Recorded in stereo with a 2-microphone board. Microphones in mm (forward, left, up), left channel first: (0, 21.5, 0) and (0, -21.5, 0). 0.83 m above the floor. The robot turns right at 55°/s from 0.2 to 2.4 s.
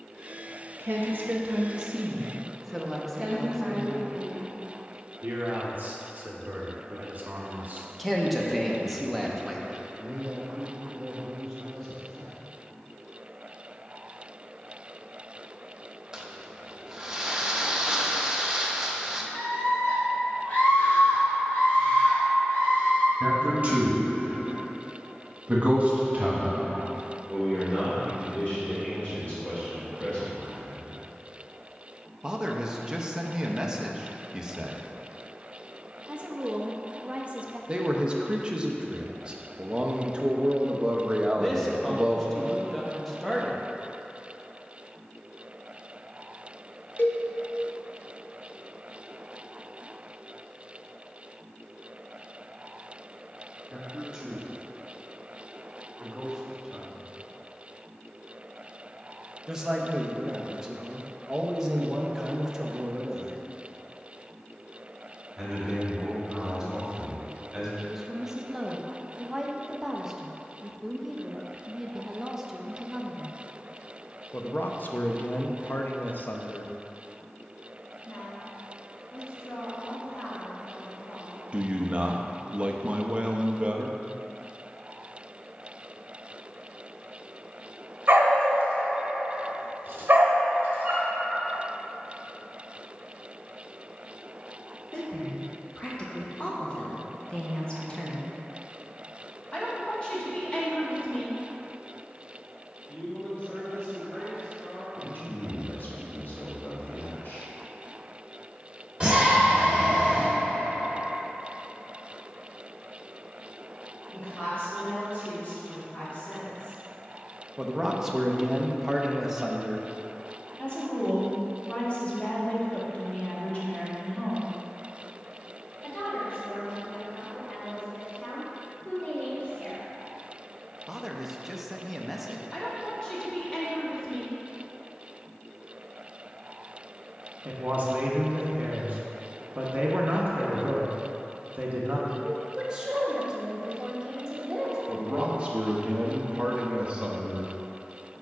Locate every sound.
0.8 s a woman speaking: 85° right, 0.8 m; by 4.1 s 5° left, 0.8 m
3.2 s a woman speaking: 30° right (ahead or behind), 1.0 m
5.2 s a man speaking: 45° right (ahead or behind), 0.9 m
8.0 s a man speaking: centre (ahead or behind), 0.8 m
10.0 s a man speaking: 5° right (ahead or behind), 1.9 m
16.1 s crumpling: 15° right (ahead or behind), 0.6 m
19.3 s a scream: 55° left (ahead or behind), 1.7 m
23.2 s a man speaking: 35° right (ahead or behind), 1.3 m
27.3 s a man speaking: 40° left (ahead or behind), 1.3 m
32.2 s a man speaking: 15° right (ahead or behind), 0.6 m
36.1 s a woman speaking: 30° right (ahead or behind), 0.7 m
37.7 s a man speaking: 25° right (ahead or behind), 0.6 m
41.4 s a man speaking: 5° left (ahead or behind), 0.8 m
47.0 s a cowbell: 60° left (ahead or behind), 0.6 m
53.7 s a man speaking: 10° right (ahead or behind), 1.7 m
59.5 s a man speaking: 15° right (ahead or behind), 0.7 m
65.4 s a man speaking: 10° right (ahead or behind), 2 m
67.8 s a woman speaking: 10° right (ahead or behind), 0.6 m
74.3 s a man speaking: 50° left (ahead or behind), 0.5 m
78.0 s a woman speaking: 75° left (ahead or behind), 1.6 m
81.5 s a man speaking: 30° right (ahead or behind), 0.5 m
88.1 s a dog barking: 60° right (ahead or behind), 1.1 m
94.9 s a woman speaking: 30° left (ahead or behind), 1.0 m
99.5 s a woman speaking: 25° left (ahead or behind), 1.6 m
102.9 s a man speaking: 40° left (ahead or behind), 1.9 m
105.0 s a man speaking: 55° left (ahead or behind), 1.4 m
109.0 s a shout: 15° right (ahead or behind), 2 m
114.1 s a woman speaking: 60° left (ahead or behind), 1.9 m
117.6 s a man speaking: 10° right (ahead or behind), 0.6 m
120.6 s a woman speaking: 30° left (ahead or behind), 1.3 m
125.8 s a woman speaking: 40° left (ahead or behind), 1.5 m
130.9 s a man speaking: 5° right (ahead or behind), 0.6 m
132.5 s a woman speaking: 20° left (ahead or behind), 1.6 m
137.4 s a man speaking: 40° right (ahead or behind), 0.8 m
142.1 s a woman speaking: 20° right (ahead or behind), 1.1 m
144.9 s a man speaking: 30° right (ahead or behind), 0.9 m